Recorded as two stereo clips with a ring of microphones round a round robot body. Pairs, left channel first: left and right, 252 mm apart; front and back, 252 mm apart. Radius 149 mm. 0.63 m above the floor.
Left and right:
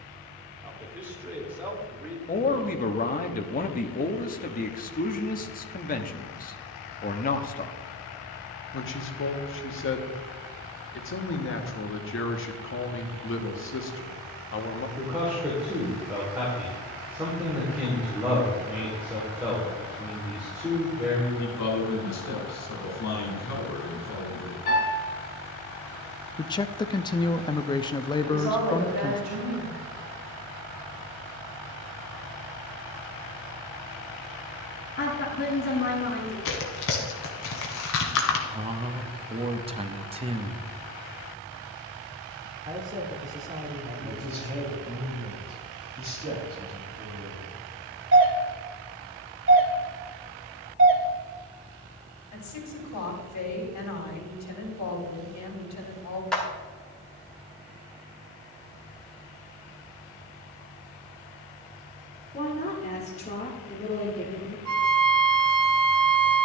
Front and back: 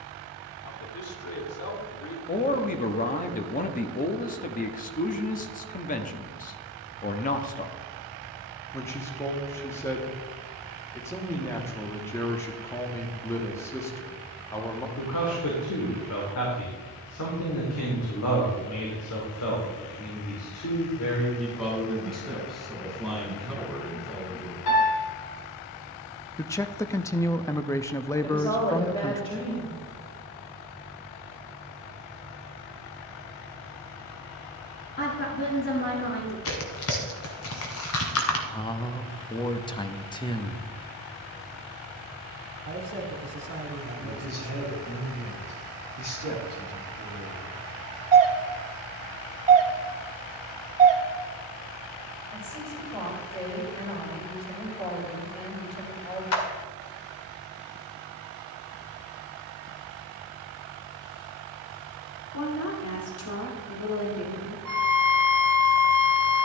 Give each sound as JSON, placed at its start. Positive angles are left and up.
{"t": 0.6, "sound": "a man speaking", "azimuth_deg": -5, "distance_m": 2.0}
{"t": 2.3, "sound": "a man speaking", "azimuth_deg": 45, "distance_m": 1.1}
{"t": 8.7, "sound": "a man speaking", "azimuth_deg": 75, "distance_m": 1.4}
{"t": 15.0, "sound": "a man speaking", "azimuth_deg": -5, "distance_m": 2.5}
{"t": 21.4, "sound": "a man speaking", "azimuth_deg": 90, "distance_m": 3.5}
{"t": 24.7, "sound": "a piano", "azimuth_deg": 30, "distance_m": 3.5}
{"t": 26.4, "sound": "a man speaking", "azimuth_deg": 55, "distance_m": 0.5}
{"t": 28.2, "sound": "a woman speaking", "azimuth_deg": -70, "distance_m": 3.5}
{"t": 35.0, "sound": "a woman speaking", "azimuth_deg": 45, "distance_m": 1.9}
{"t": 36.5, "sound": "tearing paper", "azimuth_deg": 45, "distance_m": 1.3}
{"t": 38.5, "sound": "a man speaking", "azimuth_deg": -50, "distance_m": 1.0}
{"t": 42.6, "sound": "a man speaking", "azimuth_deg": -155, "distance_m": 2.0}
{"t": 44.0, "sound": "a man speaking", "azimuth_deg": -20, "distance_m": 4.5}
{"t": 48.1, "sound": "a doorbell", "azimuth_deg": -120, "distance_m": 2.0}
{"t": 52.3, "sound": "a woman speaking", "azimuth_deg": 70, "distance_m": 4.0}
{"t": 56.3, "sound": "a clap", "azimuth_deg": 5, "distance_m": 1.9}
{"t": 62.3, "sound": "a woman speaking", "azimuth_deg": 25, "distance_m": 1.8}
{"t": 64.7, "sound": "a violin", "azimuth_deg": -70, "distance_m": 3.0}